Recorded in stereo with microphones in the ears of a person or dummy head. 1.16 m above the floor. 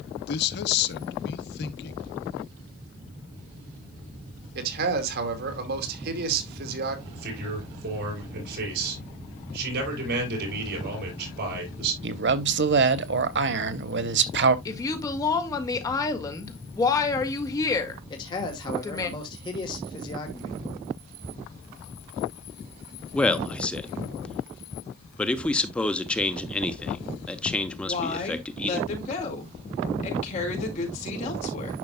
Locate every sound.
0.3 s a man speaking: 65° left (ahead or behind), 1.0 m
4.5 s a man speaking: 60° right (ahead or behind), 2.5 m
7.1 s a man speaking: 60° right (ahead or behind), 7 m
12.0 s a man speaking: 55° right (ahead or behind), 0.8 m
14.7 s a woman speaking: 20° left (ahead or behind), 1.9 m
18.1 s a man speaking: 30° left (ahead or behind), 1.3 m
23.1 s a man speaking: 10° left (ahead or behind), 0.7 m
27.8 s a woman speaking: 45° left (ahead or behind), 4.5 m